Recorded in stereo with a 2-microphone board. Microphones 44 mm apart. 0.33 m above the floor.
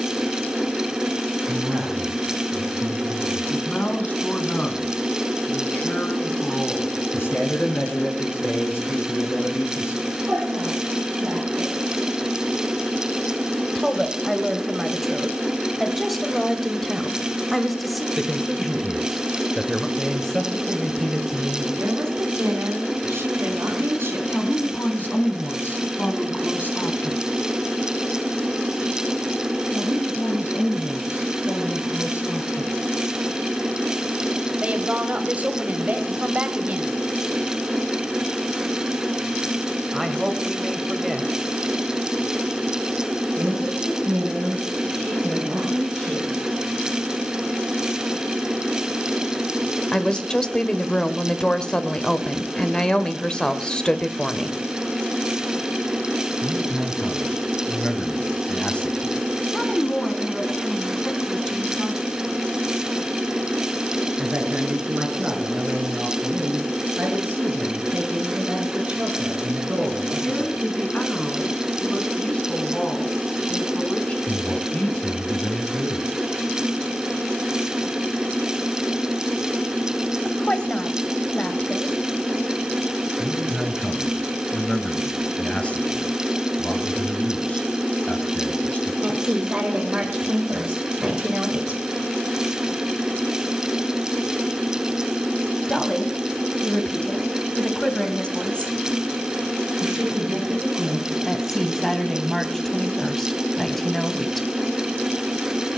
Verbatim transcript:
Standard of measurement contains future abilities. What about that thing? Talbot, I learned from my betrothed, had just arrived in town. I was to see... The conclusion is that there they incessantly repeated to me... There was the dinner, she did not reach it. Calhoun upon his own voice, followed close after. Calhoun upon his own voice, followed close after. They have gone up this opening bed and come back again. I hope we may forget. There was the dinner, she did not reach it. I was just leaving the room when the door suddenly opened, and Naomi herself stood before me. You have come, remember me, and asked it. Nothing more than a returning quick question, sir. As I turned into my club on a rainy afternoon, I would see him taking inadequate shelter in the doorway. Here is the Admiral, the most useful of all, and for which... In what detail do they agree? Quite not, laughed Billy. When you have come, remember me, and ask me, log into the news, after N T, Saturday, March twenty-first, nineteen oh eight. Dolly, he repeated, with a quiver in his voice. She could get to the grid at sea Saturday, March twenty-first, nineteen oh eight.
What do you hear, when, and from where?
1.5 s a man speaking: 15° right (ahead or behind), 7.5 m
3.5 s a man speaking: 40° left (ahead or behind), 3 m
7.1 s a man speaking: 70° left (ahead or behind), 3.5 m
10.0 s a woman speaking: 10° right (ahead or behind), 9 m
13.8 s a woman speaking: centre (ahead or behind), 1.2 m
18.2 s a man speaking: 5° left (ahead or behind), 0.9 m
20.0 s a man speaking: 10° left (ahead or behind), 1.9 m
21.8 s a woman speaking: 60° right (ahead or behind), 3.5 m
24.3 s a woman speaking: 40° left (ahead or behind), 2.5 m
29.7 s a woman speaking: 80° left, 6 m
34.6 s a woman speaking: 30° right (ahead or behind), 1.5 m
39.9 s a man speaking: centre (ahead or behind), 1.5 m
43.4 s a woman speaking: 10° left (ahead or behind), 8.5 m
49.9 s a woman speaking: 20° left (ahead or behind), 1.1 m
56.4 s a man speaking: 25° left (ahead or behind), 2.5 m
59.5 s a woman speaking: 15° left (ahead or behind), 3 m
64.2 s a man speaking: 30° right (ahead or behind), 4.5 m
70.2 s a woman speaking: 25° left (ahead or behind), 3 m
74.3 s a man speaking: 35° left (ahead or behind), 2 m
80.2 s a woman speaking: 25° left (ahead or behind), 1.5 m
83.2 s a man speaking: 30° left (ahead or behind), 2.5 m
89.0 s a woman speaking: 20° right (ahead or behind), 1.6 m
95.6 s a woman speaking: 25° left (ahead or behind), 1.9 m
99.8 s a woman speaking: 25° right (ahead or behind), 7 m
101.2 s a woman speaking: 5° left (ahead or behind), 1.8 m